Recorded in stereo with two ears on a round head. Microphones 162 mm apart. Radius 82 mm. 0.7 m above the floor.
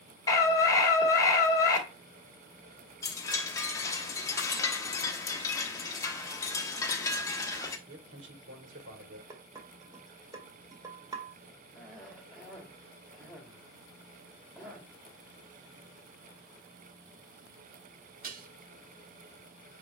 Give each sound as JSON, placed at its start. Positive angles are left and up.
{"t": 0.3, "sound": "a scream", "side_deg": 20, "distance_m": 2.5}
{"t": 3.0, "sound": "a chime", "side_deg": 20, "distance_m": 1.1}
{"t": 7.9, "sound": "a man speaking", "side_deg": -75, "distance_m": 1.9}
{"t": 9.3, "sound": "dishes clattering", "side_deg": -20, "distance_m": 1.7}
{"t": 11.8, "sound": "a cough", "side_deg": 0, "distance_m": 1.9}
{"t": 18.2, "sound": "dishes clattering", "side_deg": -45, "distance_m": 0.8}